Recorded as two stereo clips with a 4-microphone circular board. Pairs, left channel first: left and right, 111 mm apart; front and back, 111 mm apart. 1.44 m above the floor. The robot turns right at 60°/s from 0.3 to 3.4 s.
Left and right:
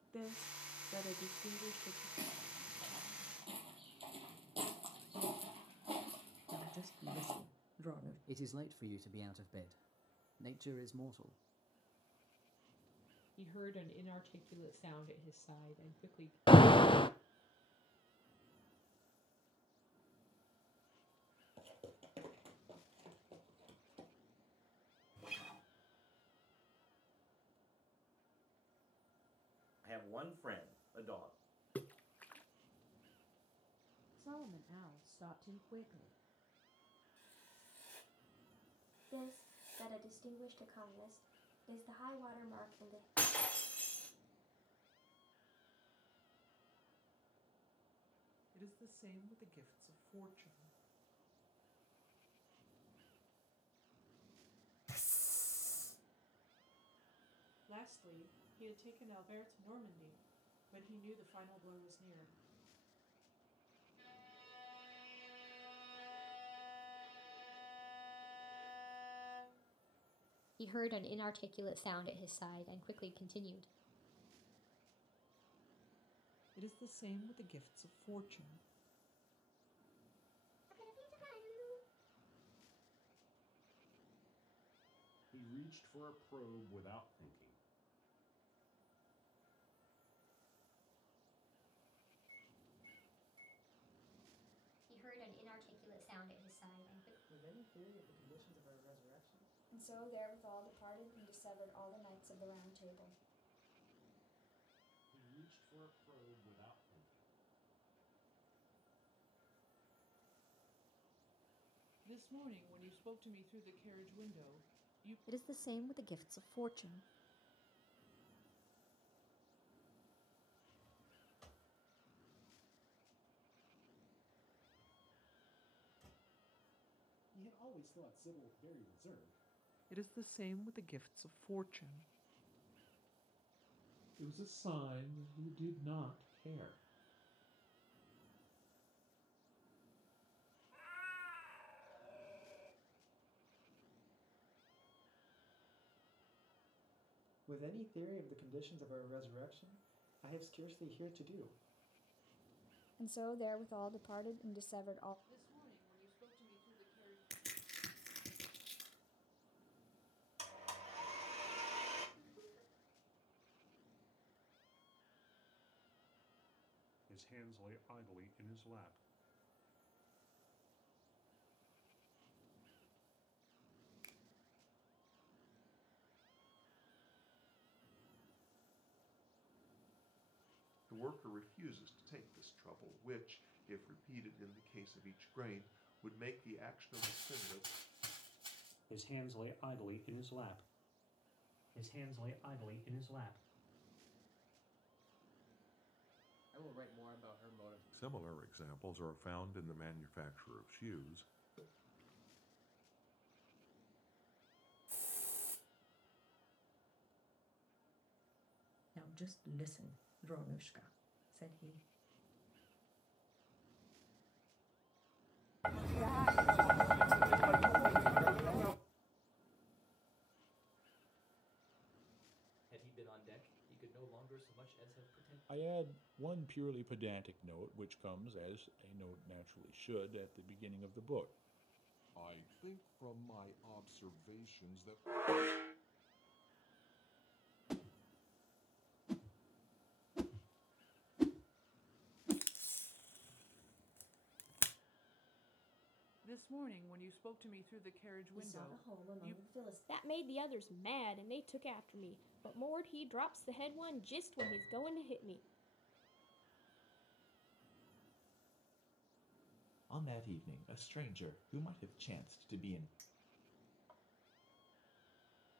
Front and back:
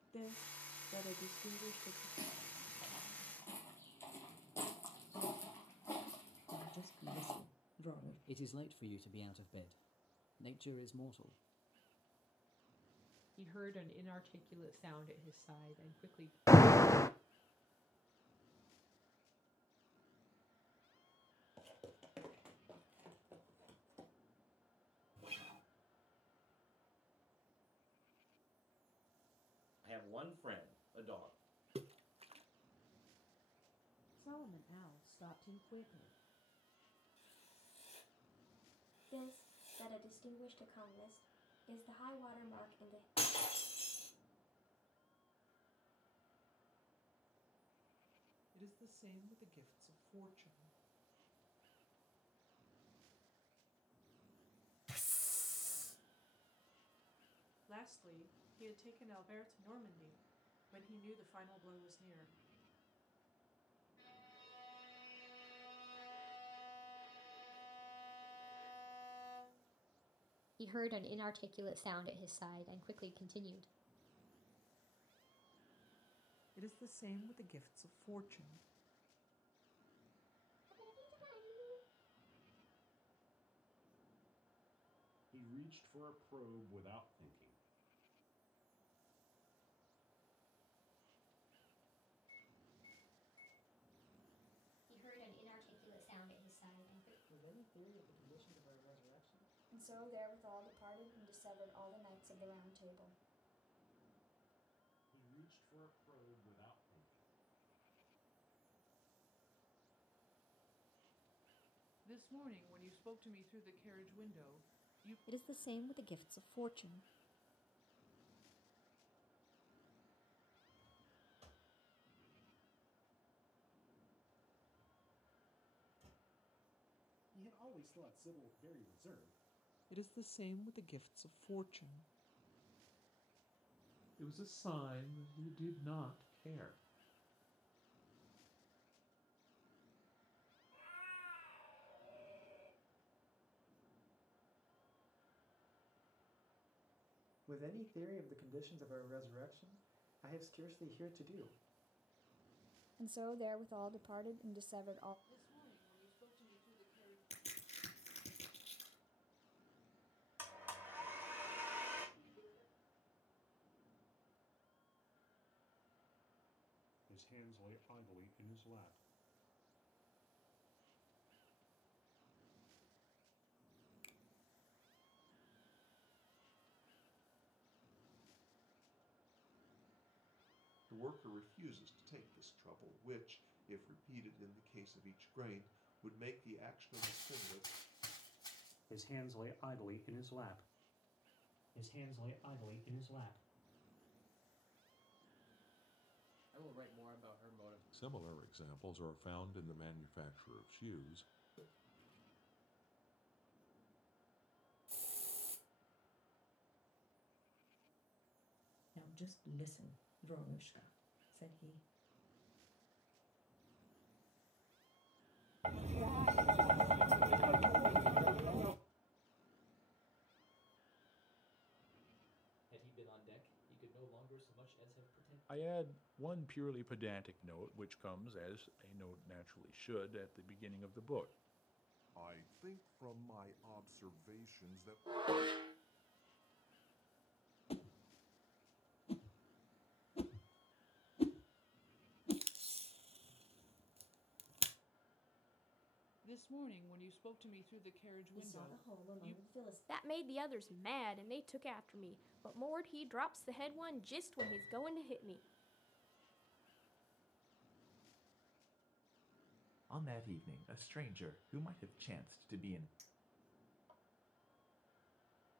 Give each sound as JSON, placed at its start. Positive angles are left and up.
{"t": 0.1, "sound": "a woman speaking", "azimuth_deg": -10, "distance_m": 1.9}
{"t": 2.2, "sound": "footsteps", "azimuth_deg": -140, "distance_m": 2.0}
{"t": 6.5, "sound": "a woman speaking", "azimuth_deg": -25, "distance_m": 1.2}
{"t": 8.3, "sound": "a man speaking", "azimuth_deg": -35, "distance_m": 0.6}
{"t": 13.4, "sound": "a woman speaking", "azimuth_deg": 100, "distance_m": 0.9}
{"t": 16.5, "sound": "an alarm", "azimuth_deg": 60, "distance_m": 0.6}
{"t": 21.6, "sound": "footsteps", "azimuth_deg": -85, "distance_m": 2.5}
{"t": 25.2, "sound": "a guitar", "azimuth_deg": -175, "distance_m": 2.0}
{"t": 29.8, "sound": "a man speaking", "azimuth_deg": -155, "distance_m": 2.5}
{"t": 31.8, "sound": "a splash", "azimuth_deg": 165, "distance_m": 0.7}
{"t": 34.2, "sound": "a woman speaking", "azimuth_deg": -40, "distance_m": 1.0}
{"t": 37.2, "sound": "writing", "azimuth_deg": 10, "distance_m": 3.5}
{"t": 39.1, "sound": "a woman speaking", "azimuth_deg": -35, "distance_m": 3.0}
{"t": 43.2, "sound": "breaking glass", "azimuth_deg": 15, "distance_m": 1.3}
{"t": 48.5, "sound": "a woman speaking", "azimuth_deg": -160, "distance_m": 2.0}
{"t": 54.9, "sound": "a hiss", "azimuth_deg": 95, "distance_m": 1.3}
{"t": 57.7, "sound": "a woman speaking", "azimuth_deg": -95, "distance_m": 2.5}
{"t": 64.0, "sound": "a violin", "azimuth_deg": -60, "distance_m": 4.0}
{"t": 70.6, "sound": "a woman speaking", "azimuth_deg": 135, "distance_m": 0.9}
{"t": 76.6, "sound": "a woman speaking", "azimuth_deg": 70, "distance_m": 1.0}
{"t": 80.7, "sound": "singing", "azimuth_deg": -175, "distance_m": 0.9}
{"t": 85.3, "sound": "a man speaking", "azimuth_deg": 145, "distance_m": 2.5}
{"t": 92.3, "sound": "a microwave", "azimuth_deg": -45, "distance_m": 4.0}
{"t": 94.9, "sound": "a woman speaking", "azimuth_deg": 5, "distance_m": 4.0}
{"t": 97.3, "sound": "a man speaking", "azimuth_deg": -35, "distance_m": 2.5}
{"t": 99.7, "sound": "a woman speaking", "azimuth_deg": 135, "distance_m": 3.0}
{"t": 105.1, "sound": "a man speaking", "azimuth_deg": -50, "distance_m": 3.5}
{"t": 112.0, "sound": "a woman speaking", "azimuth_deg": -100, "distance_m": 1.6}
{"t": 115.3, "sound": "a woman speaking", "azimuth_deg": 40, "distance_m": 0.6}
{"t": 120.7, "sound": "a drawer", "azimuth_deg": 175, "distance_m": 2.5}
{"t": 127.3, "sound": "a man speaking", "azimuth_deg": 100, "distance_m": 1.7}
{"t": 129.9, "sound": "a woman speaking", "azimuth_deg": 15, "distance_m": 0.5}
{"t": 134.2, "sound": "a woman speaking", "azimuth_deg": -85, "distance_m": 1.2}
{"t": 140.7, "sound": "a cat meowing", "azimuth_deg": 0, "distance_m": 5.5}
{"t": 147.5, "sound": "a man speaking", "azimuth_deg": -120, "distance_m": 2.5}
{"t": 153.0, "sound": "a woman speaking", "azimuth_deg": 135, "distance_m": 0.6}
{"t": 155.2, "sound": "a woman speaking", "azimuth_deg": -45, "distance_m": 5.0}
{"t": 157.3, "sound": "a crack", "azimuth_deg": 0, "distance_m": 5.0}
{"t": 160.4, "sound": "a blender", "azimuth_deg": -105, "distance_m": 3.0}
{"t": 162.2, "sound": "laughter", "azimuth_deg": -15, "distance_m": 4.5}
{"t": 167.1, "sound": "a man speaking", "azimuth_deg": 0, "distance_m": 1.8}
{"t": 174.0, "sound": "a finger snap", "azimuth_deg": -35, "distance_m": 0.6}
{"t": 180.9, "sound": "a man speaking", "azimuth_deg": -165, "distance_m": 2.0}
{"t": 186.9, "sound": "crumpling", "azimuth_deg": -50, "distance_m": 6.0}
{"t": 188.9, "sound": "a man speaking", "azimuth_deg": 60, "distance_m": 1.5}
{"t": 191.8, "sound": "a man speaking", "azimuth_deg": -10, "distance_m": 3.0}
{"t": 196.5, "sound": "a man speaking", "azimuth_deg": -140, "distance_m": 1.8}
{"t": 197.9, "sound": "a man speaking", "azimuth_deg": 20, "distance_m": 0.7}
{"t": 201.6, "sound": "a splash", "azimuth_deg": 10, "distance_m": 2.0}
{"t": 204.9, "sound": "a hiss", "azimuth_deg": -160, "distance_m": 1.5}
{"t": 208.9, "sound": "a woman speaking", "azimuth_deg": -5, "distance_m": 2.0}
{"t": 215.6, "sound": "tapping", "azimuth_deg": -175, "distance_m": 0.6}
{"t": 222.7, "sound": "a man speaking", "azimuth_deg": -5, "distance_m": 4.0}
{"t": 225.5, "sound": "a man speaking", "azimuth_deg": -80, "distance_m": 0.5}
{"t": 232.2, "sound": "a man speaking", "azimuth_deg": 115, "distance_m": 0.8}
{"t": 235.1, "sound": "dishes clattering", "azimuth_deg": -155, "distance_m": 0.9}
{"t": 237.7, "sound": "a whoosh", "azimuth_deg": -5, "distance_m": 0.7}
{"t": 242.3, "sound": "tape being pulled", "azimuth_deg": 160, "distance_m": 0.6}
{"t": 246.2, "sound": "a woman speaking", "azimuth_deg": 20, "distance_m": 0.9}
{"t": 248.3, "sound": "a woman speaking", "azimuth_deg": -40, "distance_m": 3.0}
{"t": 249.9, "sound": "a woman speaking", "azimuth_deg": 90, "distance_m": 0.7}
{"t": 254.4, "sound": "a piano", "azimuth_deg": -50, "distance_m": 6.0}
{"t": 259.9, "sound": "a man speaking", "azimuth_deg": 110, "distance_m": 1.0}
{"t": 263.0, "sound": "a clink", "azimuth_deg": -160, "distance_m": 2.0}